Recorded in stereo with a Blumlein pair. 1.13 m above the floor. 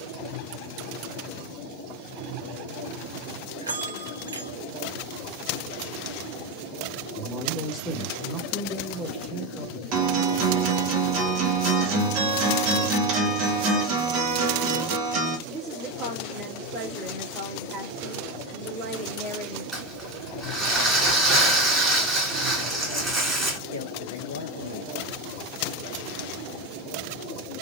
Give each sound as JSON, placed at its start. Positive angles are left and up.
{"t": 3.6, "sound": "a bell", "azimuth_deg": -70, "distance_m": 0.5}
{"t": 7.2, "sound": "a man speaking", "azimuth_deg": 15, "distance_m": 1.3}
{"t": 9.9, "sound": "a guitar", "azimuth_deg": -40, "distance_m": 1.4}
{"t": 15.5, "sound": "a woman speaking", "azimuth_deg": -25, "distance_m": 2.0}
{"t": 19.7, "sound": "crumpling", "azimuth_deg": -10, "distance_m": 2.5}
{"t": 23.7, "sound": "a man speaking", "azimuth_deg": 55, "distance_m": 0.5}